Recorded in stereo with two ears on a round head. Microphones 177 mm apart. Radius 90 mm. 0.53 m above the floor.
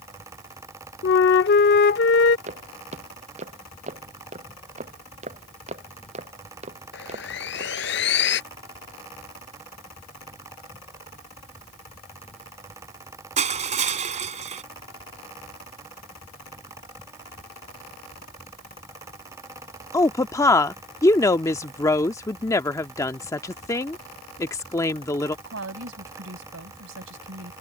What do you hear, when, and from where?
1.0 s a flute: 55° left (ahead or behind)
2.5 s footsteps: 35° right (ahead or behind); by 7.7 s 30° right (ahead or behind)
6.9 s sawing: 60° left (ahead or behind)
13.4 s crushing: 40° right (ahead or behind)
19.9 s a woman speaking: 15° left (ahead or behind)
25.4 s a woman speaking: 75° right (ahead or behind)